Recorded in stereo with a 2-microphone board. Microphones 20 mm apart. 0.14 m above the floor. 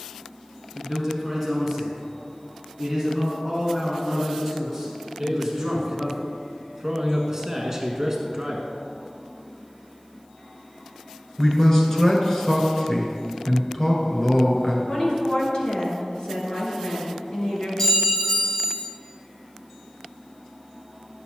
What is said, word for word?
He built it for its own sake. It is above all our brothers to us. It was drunk above it. Throwing up the sash, he addressed the driver. We must tread softly and talk low and... twenty-four ten, said my friend, in a very...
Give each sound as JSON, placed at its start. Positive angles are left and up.
{"t": 0.8, "sound": "a man speaking", "side_deg": 5, "distance_m": 1.5}
{"t": 5.2, "sound": "a man speaking", "side_deg": -25, "distance_m": 1.2}
{"t": 11.4, "sound": "a man speaking", "side_deg": 20, "distance_m": 1.7}
{"t": 14.9, "sound": "a woman speaking", "side_deg": 55, "distance_m": 2.5}
{"t": 17.8, "sound": "a clink", "side_deg": 30, "distance_m": 2.5}